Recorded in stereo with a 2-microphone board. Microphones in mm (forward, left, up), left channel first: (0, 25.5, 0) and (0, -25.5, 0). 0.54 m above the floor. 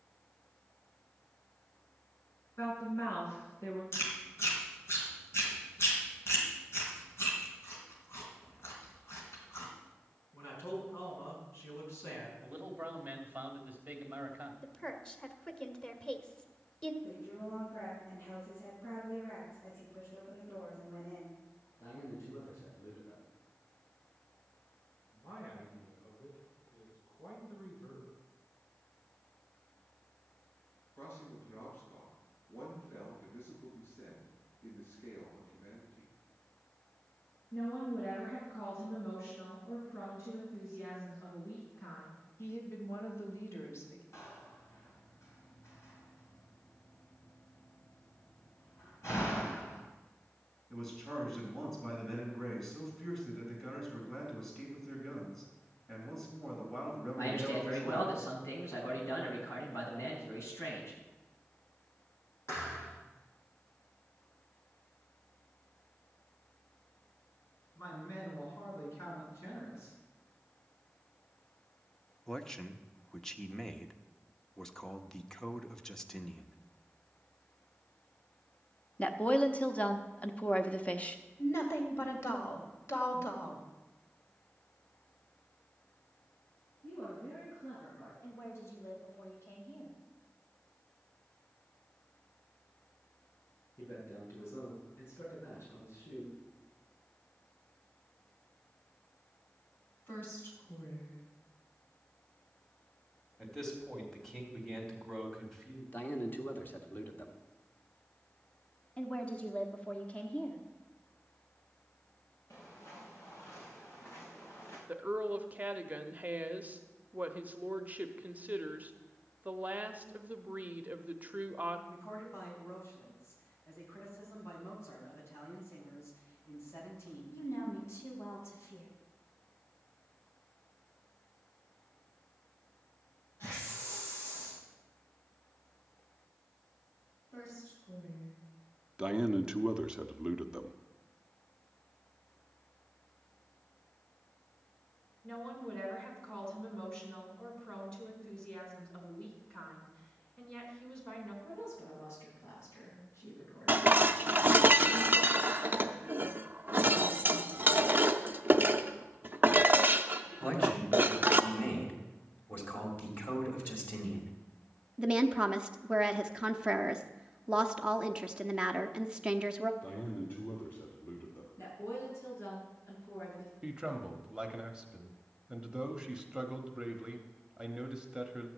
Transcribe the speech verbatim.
About the mouth, they were When I told Alma, she looked sad. The little brown men found in this big America. The perch have quickened their pace. In He drew a long breath and held his head proudly erect as he pushed open the doors and went in. 당연히 집앞에 잘 들리더라. My idea of it is quite the reverse. Crossing the Penobscot, one felt a visible descent in the scale of humanity. No one would ever have called him emotional or prone to enthusiasms of a weak kind. He had been one of the leaders. It was charged at once by the men in gray so fiercely that the gunners were glad to escape with their guns. And once more the wild rebel... I understand very well that some things I've already done are regarded by the men as very strange. My men will hardly count on generous. The collection, which he made, was called the Code of Justinian. Let boil until done and pour over the fish. Nothing but a dal, dal, dal. You are very clever, Bart. And where did you live before you came here? He bent down to his own and struck a match on his shoe. First quarter. At this point, the king began to grow confused. Diane and two others had eluded them. And where did you live before you came here? The Earl of Cadogan has what his lordship considers the last of the breed of the true art. Recorded by Grotius as a criticism by Mozart of Italian singers in seventeen. You know me too well to fear. First quarter. Diane and two others had eluded them. No one would ever have called him emotional or prone to enthusiasms of a weak kind, and yet he was by no... What else but a mustard plaster? She retorted. The collection which he made was called the Code of Justinian. The man promised, whereat his confreres lost all interest in the matter, and the strangers were... Diane and two others had eluded them. Let boil until done, and pour over the... She trembled like an aspen, and though she struggled bravely, I noticed that her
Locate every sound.
2.6 s a woman speaking: 70° left (ahead or behind), 6 m
3.9 s chewing: 65° left (ahead or behind), 3 m
10.3 s a man speaking: 60° left (ahead or behind), 5.5 m
12.4 s a man speaking: 30° right (ahead or behind), 2.5 m
14.6 s a woman speaking: 20° left (ahead or behind), 1.4 m
17.0 s a woman speaking: 50° left (ahead or behind), 8 m
21.8 s a man speaking: 60° left (ahead or behind), 5.5 m
25.1 s a man speaking: 60° left (ahead or behind), 7.5 m
31.0 s a man speaking: 50° left (ahead or behind), 7.5 m
37.5 s a woman speaking: 80° left, 4.5 m
42.4 s a woman speaking: 75° left (ahead or behind), 2.5 m
44.1 s a door slam: 75° left (ahead or behind), 4 m
50.7 s a man speaking: 10° left (ahead or behind), 4 m
57.2 s a man speaking: 70° left (ahead or behind), 4.5 m
62.5 s a thud: 60° left (ahead or behind), 6 m
67.8 s a man speaking: 75° left (ahead or behind), 7.5 m
72.3 s a man speaking: 10° left (ahead or behind), 0.9 m
79.0 s a woman speaking: 30° left (ahead or behind), 0.9 m
81.4 s a woman speaking: 60° left (ahead or behind), 2.5 m
86.8 s a woman speaking: 40° left (ahead or behind), 5.5 m
88.2 s a woman speaking: 65° left (ahead or behind), 3.5 m
93.8 s a man speaking: 60° left (ahead or behind), 6.5 m
100.1 s a woman speaking: 45° left (ahead or behind), 5 m
103.4 s a man speaking: 10° left (ahead or behind), 3.5 m
105.9 s a man speaking: 40° left (ahead or behind), 1.5 m
109.0 s a woman speaking: 25° left (ahead or behind), 1.3 m
112.5 s footsteps: 65° left (ahead or behind), 7 m; by 114.8 s 55° left (ahead or behind), 4.5 m
114.9 s a woman speaking: 35° right (ahead or behind), 0.9 m
121.9 s a man speaking: 60° left (ahead or behind), 4.5 m
127.3 s a woman speaking: 70° left (ahead or behind), 4 m
133.4 s a hiss: 50° left (ahead or behind), 5.5 m
137.3 s a woman speaking: 60° left (ahead or behind), 6 m
139.0 s a man speaking: 15° right (ahead or behind), 0.7 m
145.2 s a woman speaking: 20° left (ahead or behind), 4 m
151.4 s a woman speaking: 70° left (ahead or behind), 7 m
153.7 s dishes clattering: 40° right (ahead or behind), 0.5 m
160.4 s a man speaking: 45° left (ahead or behind), 2.5 m
165.0 s a woman speaking: 20° right (ahead or behind), 0.7 m
169.8 s a man speaking: 45° left (ahead or behind), 1.9 m
171.6 s a woman speaking: 65° left (ahead or behind), 7.5 m
173.6 s a man speaking: 15° right (ahead or behind), 1.0 m